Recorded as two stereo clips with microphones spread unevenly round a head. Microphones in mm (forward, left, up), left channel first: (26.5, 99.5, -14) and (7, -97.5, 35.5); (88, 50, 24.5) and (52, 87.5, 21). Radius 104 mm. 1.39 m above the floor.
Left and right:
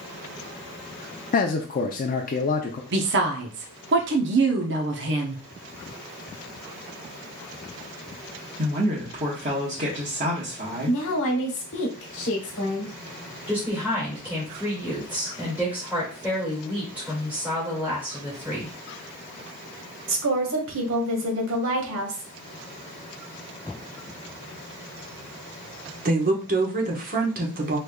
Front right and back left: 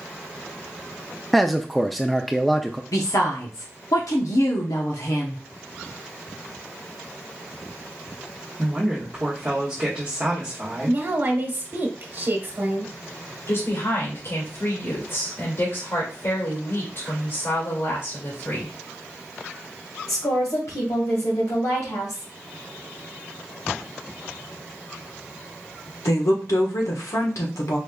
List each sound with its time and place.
1.3 s a man speaking: 40° left, 0.5 m
2.9 s a woman speaking: 60° right, 0.8 m
8.6 s a woman speaking: 145° right, 1.1 m
10.9 s a woman speaking: 95° left, 1.3 m
13.5 s a woman speaking: 15° right, 2 m
20.1 s a woman speaking: 75° right, 1.7 m
26.1 s a woman speaking: 50° right, 1.2 m